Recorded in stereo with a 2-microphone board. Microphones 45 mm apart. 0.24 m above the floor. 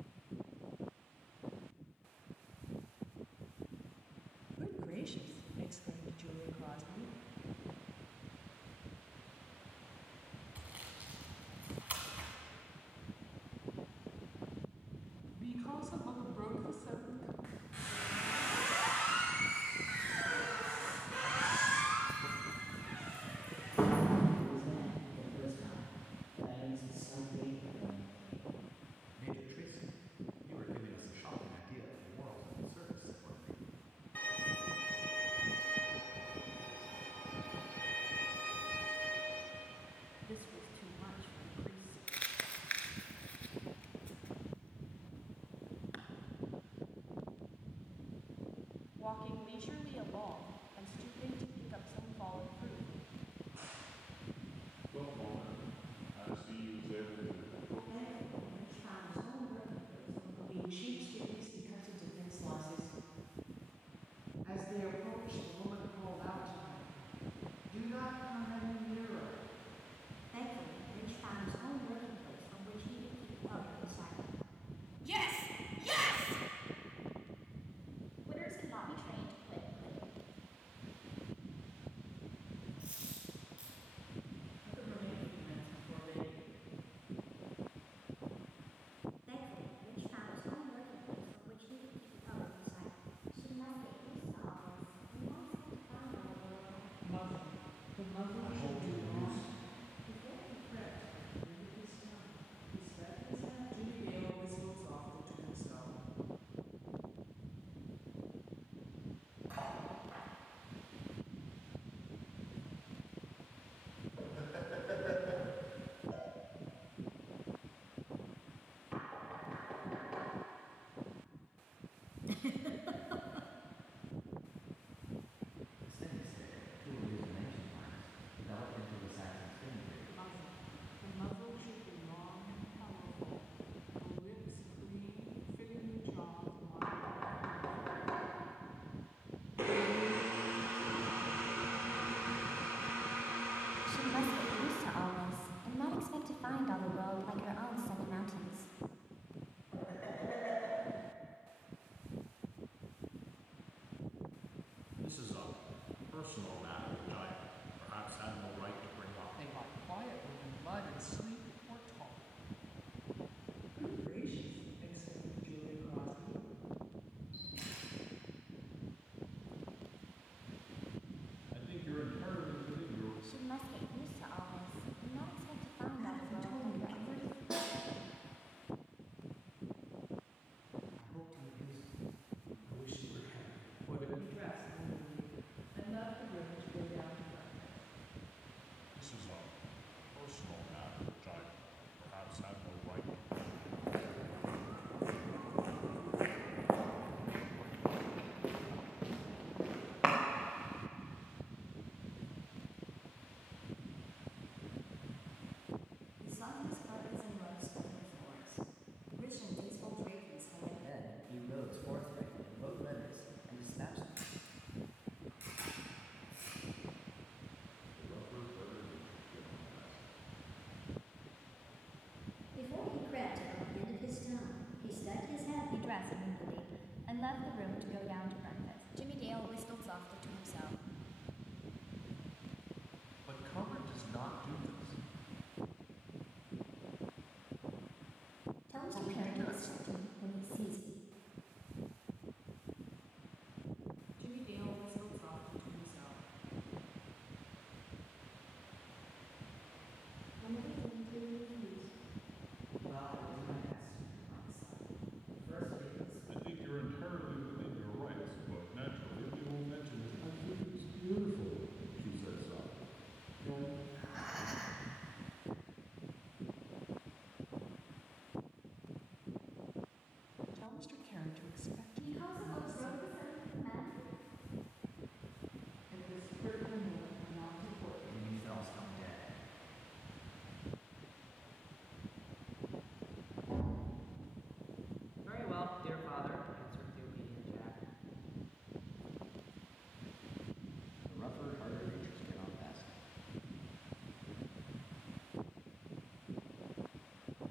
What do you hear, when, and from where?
4.6 s a woman speaking: 15° right (ahead or behind), 1.1 m
10.6 s sawing: 40° right (ahead or behind), 1.5 m
15.3 s a woman speaking: 5° right (ahead or behind), 1.4 m
17.4 s a squeak: 20° left (ahead or behind), 2 m
24.4 s a man speaking: 70° right (ahead or behind), 4 m
29.1 s a man speaking: 40° right (ahead or behind), 2 m
34.1 s a violin: 40° left (ahead or behind), 1.4 m
40.3 s a woman speaking: 40° right (ahead or behind), 1.4 m
42.1 s crumpling: 35° left (ahead or behind), 0.7 m
49.0 s a woman speaking: 25° left (ahead or behind), 1.0 m
53.5 s a crack: 55° right (ahead or behind), 2.5 m
54.9 s a man speaking: 30° right (ahead or behind), 4 m
57.9 s a woman speaking: 50° right (ahead or behind), 3 m
60.5 s a woman speaking: 15° right (ahead or behind), 5 m
64.4 s a woman speaking: 30° right (ahead or behind), 3 m
70.3 s a woman speaking: 30° right (ahead or behind), 2.5 m
75.0 s a shout: 10° right (ahead or behind), 1.7 m
78.3 s a woman speaking: 20° left (ahead or behind), 1.7 m
82.8 s a dropped coin: 30° right (ahead or behind), 2.5 m
84.7 s a man speaking: 45° right (ahead or behind), 3.5 m
89.3 s a woman speaking: 35° right (ahead or behind), 3 m
93.3 s a woman speaking: 20° left (ahead or behind), 5 m
97.0 s a woman speaking: 25° right (ahead or behind), 3.5 m
98.4 s a man speaking: 65° right (ahead or behind), 4.5 m
100.1 s a woman speaking: 60° right (ahead or behind), 3 m
103.7 s a woman speaking: 65° right (ahead or behind), 3.5 m
109.5 s cutlery clinking: 40° right (ahead or behind), 5 m
114.2 s laughter: 5° left (ahead or behind), 1.6 m
116.1 s a cowbell: 60° right (ahead or behind), 2.5 m
118.9 s knocking: 20° right (ahead or behind), 4.5 m
122.3 s a giggle: 50° right (ahead or behind), 0.9 m
125.9 s a man speaking: 35° right (ahead or behind), 1.9 m
130.1 s a woman speaking: 50° left (ahead or behind), 2.0 m
136.8 s knocking: 10° left (ahead or behind), 2.5 m
139.6 s a blender: 65° right (ahead or behind), 2 m
143.9 s a woman speaking: 10° left (ahead or behind), 1.3 m
149.7 s laughter: 45° left (ahead or behind), 2 m
155.0 s a man speaking: 50° right (ahead or behind), 1.9 m
159.4 s a woman speaking: 15° right (ahead or behind), 1.2 m
163.8 s a woman speaking: 35° left (ahead or behind), 4.5 m
167.3 s a camera shutter: 50° right (ahead or behind), 4 m
171.5 s a man speaking: 35° right (ahead or behind), 1.3 m
173.2 s a woman speaking: 20° left (ahead or behind), 1.1 m
176.0 s a woman speaking: 10° left (ahead or behind), 1.8 m
177.5 s a snare drum: 15° right (ahead or behind), 3.5 m
181.0 s a man speaking: 20° right (ahead or behind), 2.5 m
182.7 s a man speaking: 45° left (ahead or behind), 2.5 m
184.2 s a woman speaking: 35° right (ahead or behind), 4 m
188.9 s a man speaking: 15° right (ahead or behind), 1.0 m
193.3 s footsteps: 45° right (ahead or behind), 1.6 m; by 200.2 s 20° right (ahead or behind), 2.5 m
206.2 s a woman speaking: 55° right (ahead or behind), 2 m
210.8 s a man speaking: 30° right (ahead or behind), 1.9 m
214.2 s a camera shutter: 55° right (ahead or behind), 3 m
217.9 s a man speaking: 45° right (ahead or behind), 2.5 m
222.6 s a woman speaking: 5° right (ahead or behind), 4 m
225.7 s a woman speaking: 40° right (ahead or behind), 1.3 m
229.0 s a woman speaking: 10° right (ahead or behind), 0.9 m
233.3 s a man speaking: 25° left (ahead or behind), 1.3 m
238.7 s a woman speaking: 35° left (ahead or behind), 1.5 m
244.2 s a woman speaking: 40° right (ahead or behind), 2.5 m
250.4 s a woman speaking: 60° right (ahead or behind), 3.5 m
252.9 s a man speaking: 70° right (ahead or behind), 3.5 m
256.3 s a man speaking: 25° right (ahead or behind), 1.7 m
260.2 s a man speaking: 45° right (ahead or behind), 1.9 m
263.9 s breathing: 5° right (ahead or behind), 1.5 m
270.6 s a woman speaking: 15° left (ahead or behind), 1.2 m
271.9 s a woman speaking: 35° left (ahead or behind), 1.9 m
275.9 s a woman speaking: 40° right (ahead or behind), 1.9 m
278.0 s a man speaking: 25° left (ahead or behind), 2.5 m
283.5 s a thud: 45° right (ahead or behind), 2.5 m
285.3 s a man speaking: 25° left (ahead or behind), 2 m
291.1 s a man speaking: 30° left (ahead or behind), 1.6 m